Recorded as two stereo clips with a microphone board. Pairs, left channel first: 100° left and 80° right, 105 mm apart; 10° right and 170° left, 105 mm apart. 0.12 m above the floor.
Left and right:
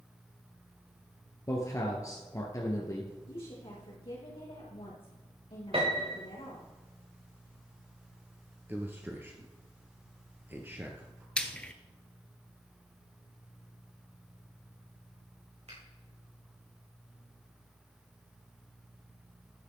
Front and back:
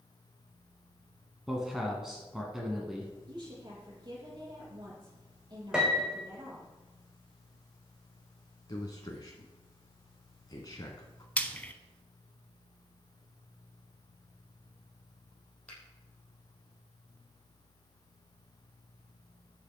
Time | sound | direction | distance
1.5 | a man speaking | 85° left | 1.6 m
3.3 | a woman speaking | 125° left | 5.5 m
5.7 | a piano | 110° right | 3 m
8.7 | a man speaking | 25° right | 1.3 m
11.4 | frying | 40° left | 0.9 m
15.7 | a finger snap | 85° right | 5 m